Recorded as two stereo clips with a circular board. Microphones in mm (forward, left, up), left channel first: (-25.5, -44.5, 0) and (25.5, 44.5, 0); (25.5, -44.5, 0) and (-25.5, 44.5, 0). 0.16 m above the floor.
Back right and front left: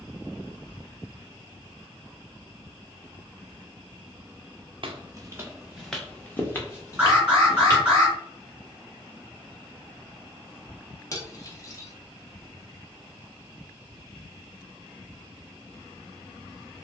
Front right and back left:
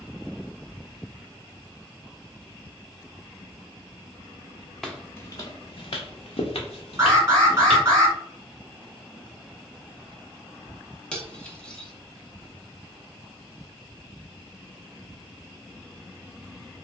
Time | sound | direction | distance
4.8 | footsteps | 30° left | 0.5 m
7.0 | an alarm | 125° left | 1.3 m
11.1 | cutlery clinking | 135° right | 0.7 m